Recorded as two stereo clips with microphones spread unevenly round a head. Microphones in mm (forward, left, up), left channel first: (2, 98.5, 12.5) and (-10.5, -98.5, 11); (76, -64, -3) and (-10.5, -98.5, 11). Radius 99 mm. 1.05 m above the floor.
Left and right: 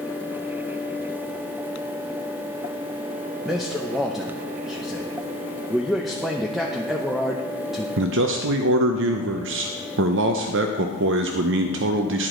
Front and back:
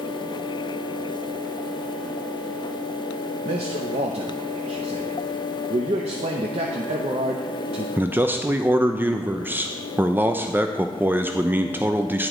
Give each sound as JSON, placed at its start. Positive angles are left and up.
{"t": 3.5, "sound": "a man speaking", "azimuth_deg": 180, "distance_m": 0.6}
{"t": 8.0, "sound": "a man speaking", "azimuth_deg": -85, "distance_m": 0.6}